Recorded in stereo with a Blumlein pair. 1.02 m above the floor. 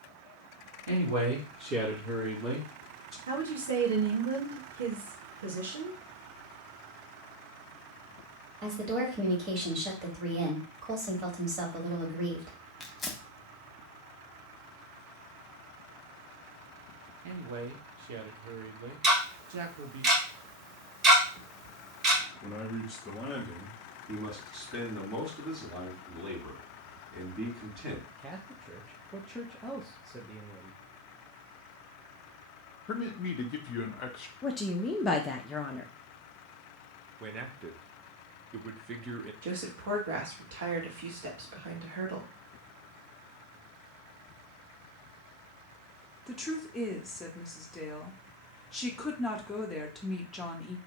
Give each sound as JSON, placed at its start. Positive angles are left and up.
{"t": 0.9, "sound": "a man speaking", "azimuth_deg": -60, "distance_m": 1.3}
{"t": 3.3, "sound": "a woman speaking", "azimuth_deg": -65, "distance_m": 0.9}
{"t": 8.6, "sound": "a woman speaking", "azimuth_deg": -35, "distance_m": 1.7}
{"t": 12.8, "sound": "tearing paper", "azimuth_deg": 10, "distance_m": 0.8}
{"t": 17.2, "sound": "a man speaking", "azimuth_deg": -55, "distance_m": 0.7}
{"t": 19.0, "sound": "ticking", "azimuth_deg": -25, "distance_m": 1.5}
{"t": 22.4, "sound": "a man speaking", "azimuth_deg": 15, "distance_m": 1.0}
{"t": 24.1, "sound": "a man speaking", "azimuth_deg": -30, "distance_m": 1.7}
{"t": 28.2, "sound": "a man speaking", "azimuth_deg": -5, "distance_m": 0.7}
{"t": 32.9, "sound": "a man speaking", "azimuth_deg": 35, "distance_m": 0.6}
{"t": 34.4, "sound": "a woman speaking", "azimuth_deg": 15, "distance_m": 0.5}
{"t": 37.2, "sound": "a man speaking", "azimuth_deg": -25, "distance_m": 0.7}
{"t": 39.4, "sound": "a woman speaking", "azimuth_deg": -55, "distance_m": 1.3}
{"t": 46.3, "sound": "a woman speaking", "azimuth_deg": 10, "distance_m": 1.1}